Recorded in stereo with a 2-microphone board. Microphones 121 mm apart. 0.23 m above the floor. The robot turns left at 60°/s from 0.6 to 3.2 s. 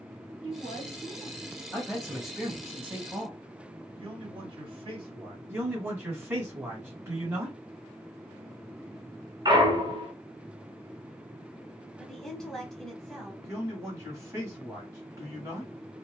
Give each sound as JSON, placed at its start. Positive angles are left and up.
{"t": 0.4, "sound": "a woman speaking", "azimuth_deg": 100, "distance_m": 1.3}
{"t": 1.7, "sound": "a man speaking", "side_deg": 10, "distance_m": 1.3}
{"t": 4.0, "sound": "a man speaking", "side_deg": -40, "distance_m": 1.9}
{"t": 5.5, "sound": "a man speaking", "side_deg": -20, "distance_m": 1.9}
{"t": 9.4, "sound": "a clunk", "side_deg": -40, "distance_m": 1.2}
{"t": 12.0, "sound": "a woman speaking", "side_deg": 5, "distance_m": 1.1}
{"t": 13.4, "sound": "a man speaking", "side_deg": -25, "distance_m": 1.4}